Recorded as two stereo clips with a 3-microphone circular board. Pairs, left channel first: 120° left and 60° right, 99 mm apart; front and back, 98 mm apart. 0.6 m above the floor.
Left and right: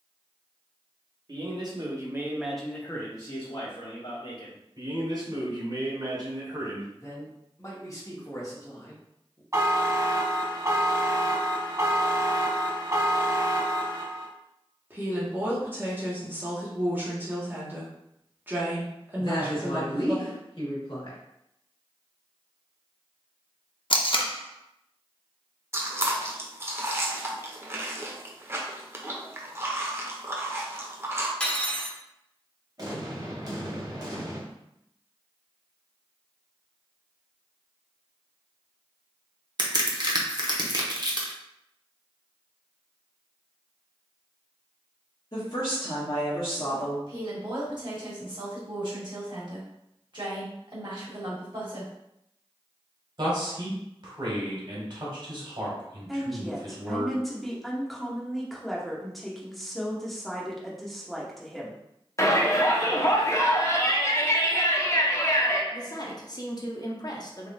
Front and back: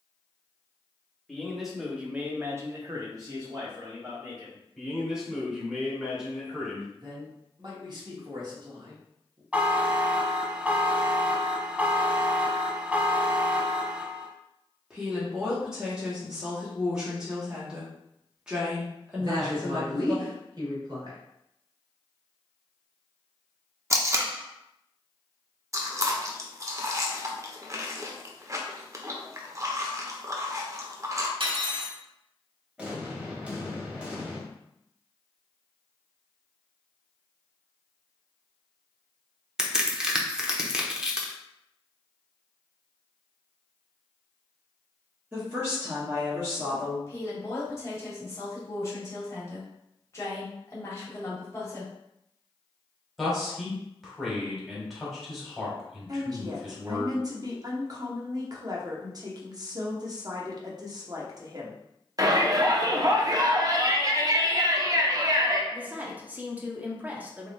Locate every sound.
1.3 s a man speaking: 90° right, 1.2 m; by 4.6 s 120° left, 1.7 m
4.8 s a man speaking: 95° right, 1.9 m
7.0 s a man speaking: 165° left, 1.3 m
9.5 s a buzzer: 105° right, 0.7 m
14.9 s a woman speaking: 105° right, 1.0 m
19.2 s a woman speaking: 145° left, 1.7 m
23.9 s tape being pulled: 125° left, 0.6 m
25.7 s chewing: 120° right, 0.6 m
31.4 s cutlery clinking: 160° right, 1.0 m
32.8 s an explosion: 100° right, 1.1 m
39.6 s a crack: 100° right, 0.7 m
45.3 s a woman speaking: 120° left, 1.2 m
47.1 s a woman speaking: 55° right, 1.6 m
53.2 s a man speaking: 90° right, 1.8 m
56.1 s a woman speaking: 150° right, 0.9 m
62.2 s a shout: 160° left, 0.8 m
65.7 s a woman speaking: 115° left, 0.8 m